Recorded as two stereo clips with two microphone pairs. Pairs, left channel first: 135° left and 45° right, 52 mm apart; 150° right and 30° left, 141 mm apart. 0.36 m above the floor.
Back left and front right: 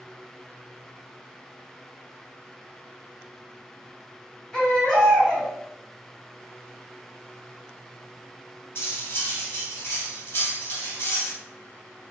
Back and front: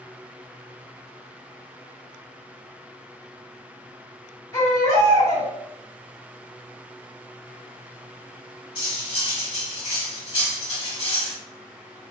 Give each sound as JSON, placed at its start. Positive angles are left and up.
{"t": 4.5, "sound": "a baby crying", "azimuth_deg": -150, "distance_m": 1.0}
{"t": 8.8, "sound": "cutlery clinking", "azimuth_deg": 165, "distance_m": 1.3}